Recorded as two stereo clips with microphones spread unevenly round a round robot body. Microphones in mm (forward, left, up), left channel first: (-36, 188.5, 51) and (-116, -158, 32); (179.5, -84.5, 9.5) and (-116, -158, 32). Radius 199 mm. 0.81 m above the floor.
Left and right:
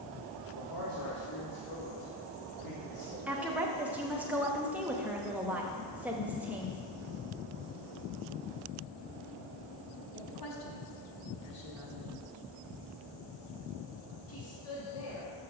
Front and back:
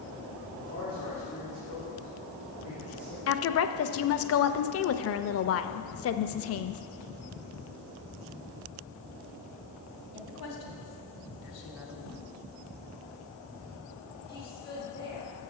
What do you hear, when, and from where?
0.5 s a man speaking: 90° left, 1.7 m; by 3.2 s 70° left, 3 m
3.3 s a woman speaking: 20° right, 0.6 m
10.1 s a woman speaking: 40° left, 1.7 m
14.3 s a woman speaking: 125° left, 1.8 m